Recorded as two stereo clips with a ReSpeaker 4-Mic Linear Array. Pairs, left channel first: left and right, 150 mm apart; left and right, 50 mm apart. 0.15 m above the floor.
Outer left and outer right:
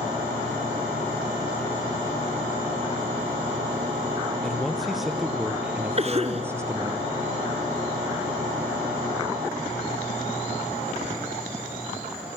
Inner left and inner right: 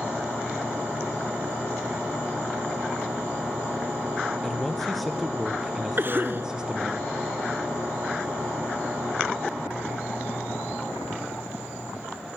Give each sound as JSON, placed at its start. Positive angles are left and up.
{"t": 4.4, "sound": "a man speaking", "side_deg": 5, "distance_m": 4.0}
{"t": 6.0, "sound": "a cough", "side_deg": -45, "distance_m": 1.7}